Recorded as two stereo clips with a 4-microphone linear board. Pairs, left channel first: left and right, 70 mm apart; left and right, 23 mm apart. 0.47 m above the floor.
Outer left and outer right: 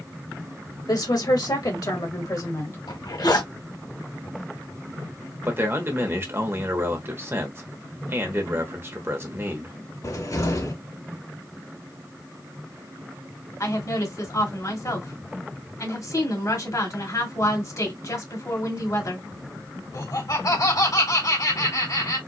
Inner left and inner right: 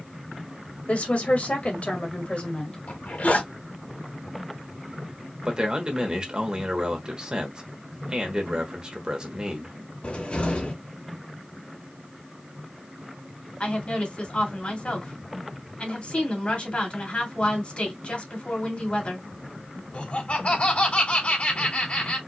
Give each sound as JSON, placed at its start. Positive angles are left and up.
{"t": 0.9, "sound": "a woman speaking", "side_deg": 65, "distance_m": 1.9}
{"t": 2.9, "sound": "a zipper", "side_deg": 80, "distance_m": 1.7}
{"t": 5.5, "sound": "a man speaking", "side_deg": -35, "distance_m": 1.2}
{"t": 10.0, "sound": "a cupboard door", "side_deg": 50, "distance_m": 2.0}
{"t": 13.6, "sound": "a woman speaking", "side_deg": 50, "distance_m": 1.9}
{"t": 19.9, "sound": "laughter", "side_deg": 55, "distance_m": 2.5}